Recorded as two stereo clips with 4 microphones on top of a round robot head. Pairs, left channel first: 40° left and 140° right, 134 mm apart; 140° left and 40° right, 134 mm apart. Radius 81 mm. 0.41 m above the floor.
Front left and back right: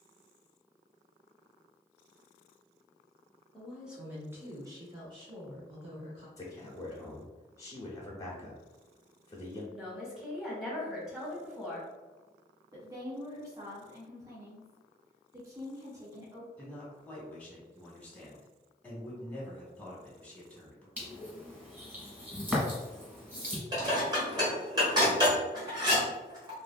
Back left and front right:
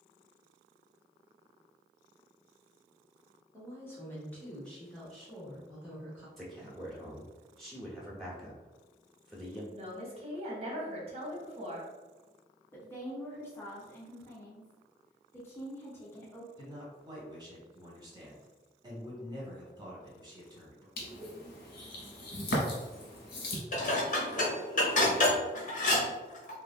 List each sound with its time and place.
3.5 s a woman speaking: 125° left, 1.1 m; by 6.3 s 120° right, 1.7 m
6.4 s a man speaking: 55° left, 0.9 m
9.7 s a woman speaking: 60° right, 1.3 m
12.7 s a woman speaking: 170° right, 0.8 m
16.6 s a man speaking: 35° right, 1.4 m
21.0 s crushing: 140° left, 1.0 m
23.7 s dishes clattering: 160° left, 1.4 m